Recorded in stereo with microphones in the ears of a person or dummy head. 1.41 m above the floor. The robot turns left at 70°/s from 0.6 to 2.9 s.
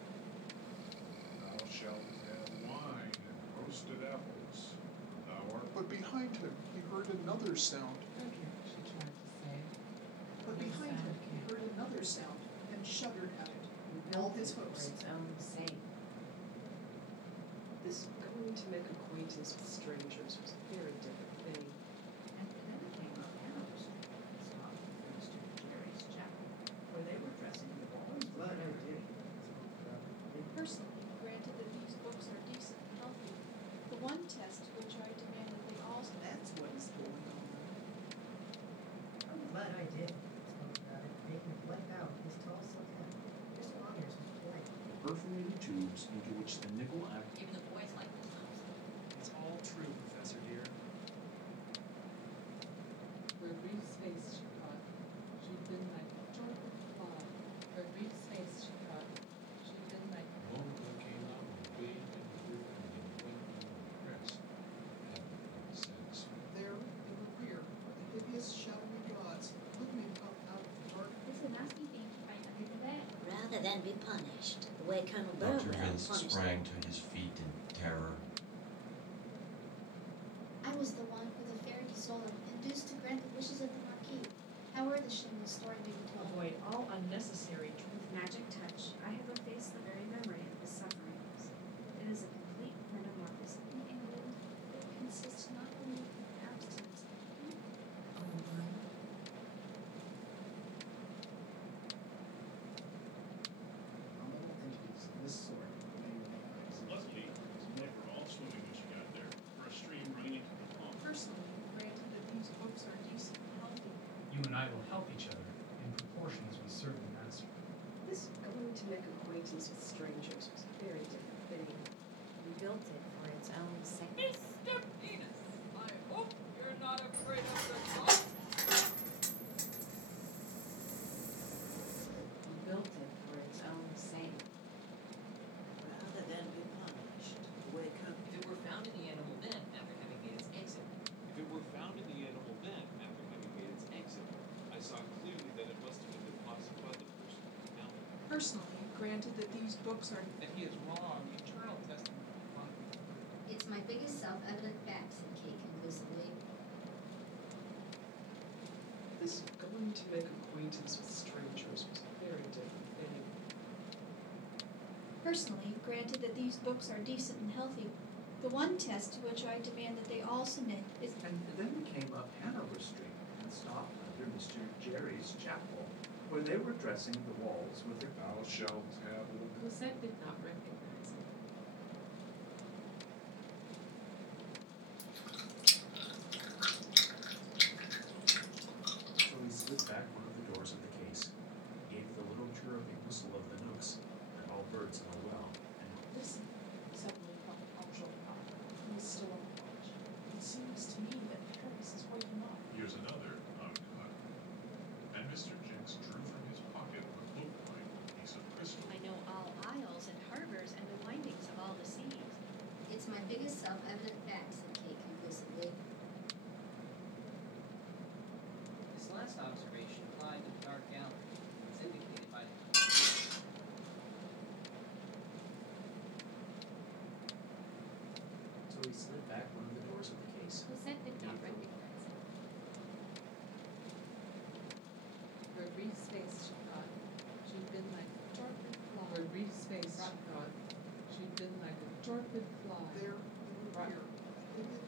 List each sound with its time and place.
1.4 s a man speaking: 80° left, 0.8 m; by 5.7 s 25° right, 0.8 m
5.8 s a woman speaking: 75° right (ahead or behind), 0.5 m
8.2 s a woman speaking: 45° left (ahead or behind), 1.6 m
10.5 s a woman speaking: 40° left (ahead or behind), 0.9 m
13.9 s a woman speaking: 55° left (ahead or behind), 0.7 m
17.7 s a woman speaking: 20° right (ahead or behind), 0.6 m
22.4 s a man speaking: 55° left (ahead or behind), 0.7 m
28.1 s a man speaking: 35° left (ahead or behind), 0.7 m
30.5 s a woman speaking: 25° left (ahead or behind), 0.6 m
36.2 s a woman speaking: 40° right (ahead or behind), 0.6 m
39.3 s a man speaking: 55° left (ahead or behind), 1.6 m
44.9 s a man speaking: 15° right (ahead or behind), 1.1 m
47.4 s a woman speaking: 60° left (ahead or behind), 1.6 m
49.1 s a man speaking: 70° right (ahead or behind), 0.6 m
53.4 s a woman speaking: 75° left (ahead or behind), 0.7 m
57.7 s a woman speaking: centre (ahead or behind), 1.4 m
60.4 s a man speaking: 50° left (ahead or behind), 1.4 m
66.5 s a woman speaking: 55° left (ahead or behind), 1.6 m
71.2 s a woman speaking: 85° left, 0.7 m
73.2 s a woman speaking: 30° right (ahead or behind), 0.5 m
75.4 s a man speaking: 55° left (ahead or behind), 1.6 m
80.6 s a woman speaking: 65° left (ahead or behind), 1.5 m
86.2 s a woman speaking: 5° right (ahead or behind), 1.0 m
87.9 s a woman speaking: 50° left (ahead or behind), 1.0 m
93.7 s a woman speaking: centre (ahead or behind), 0.7 m
98.2 s a woman speaking: 55° right (ahead or behind), 0.7 m
104.1 s a man speaking: 85° left, 0.7 m
106.9 s a man speaking: 40° left (ahead or behind), 0.8 m
111.0 s a woman speaking: 80° left, 0.9 m
114.3 s a man speaking: 55° left (ahead or behind), 1.6 m
118.0 s a woman speaking: 30° left (ahead or behind), 0.6 m
122.4 s a woman speaking: 65° right (ahead or behind), 0.5 m
124.2 s a woman speaking: 35° left (ahead or behind), 0.5 m
127.1 s a dropped coin: 5° right (ahead or behind), 1.5 m
132.4 s a woman speaking: 50° left (ahead or behind), 0.5 m
135.8 s a woman speaking: 45° left (ahead or behind), 0.6 m
138.2 s a man speaking: centre (ahead or behind), 1.3 m
141.3 s a man speaking: 5° right (ahead or behind), 0.6 m
148.3 s a woman speaking: 60° left (ahead or behind), 0.8 m
150.4 s a woman speaking: 35° right (ahead or behind), 0.7 m
153.5 s a woman speaking: 70° left (ahead or behind), 1.2 m
159.1 s a woman speaking: 40° left (ahead or behind), 0.8 m
165.2 s a woman speaking: 35° left (ahead or behind), 0.6 m
171.2 s a man speaking: 50° left (ahead or behind), 0.7 m
178.2 s a man speaking: 20° left (ahead or behind), 1.1 m
179.5 s a woman speaking: 10° right (ahead or behind), 1.0 m
185.0 s chewing: 60° left (ahead or behind), 0.6 m
189.3 s a man speaking: 40° left (ahead or behind), 0.9 m
196.1 s a woman speaking: 25° left (ahead or behind), 0.9 m
202.7 s a man speaking: 80° left, 1.1 m
208.9 s a woman speaking: 5° right (ahead or behind), 0.6 m
212.9 s a woman speaking: 70° left (ahead or behind), 0.7 m
218.9 s a man speaking: 25° left (ahead or behind), 0.9 m
222.7 s dishes clattering: 65° left (ahead or behind), 1.0 m
228.7 s a man speaking: 20° left (ahead or behind), 1.0 m
230.6 s a woman speaking: 5° right (ahead or behind), 0.5 m
235.5 s a woman speaking: 50° left (ahead or behind), 0.5 m
239.1 s a woman speaking: 15° right (ahead or behind), 1.0 m
242.9 s a woman speaking: 60° left (ahead or behind), 0.8 m